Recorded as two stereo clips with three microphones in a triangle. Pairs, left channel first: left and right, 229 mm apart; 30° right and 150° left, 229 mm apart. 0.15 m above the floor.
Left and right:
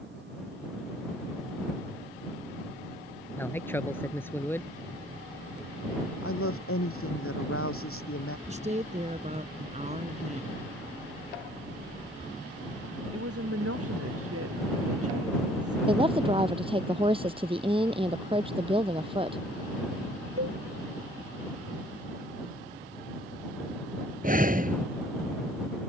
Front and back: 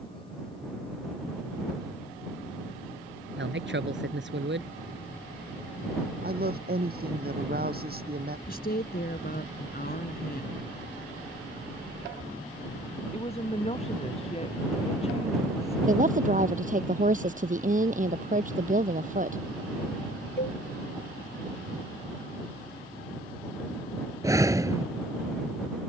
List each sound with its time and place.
3.4 s a man speaking: 170° left
6.2 s a woman speaking: 105° left
8.5 s a woman speaking: 45° right
13.1 s a woman speaking: 95° right
15.9 s a woman speaking: 155° right
20.4 s a cowbell: 70° right
24.2 s breathing: 135° right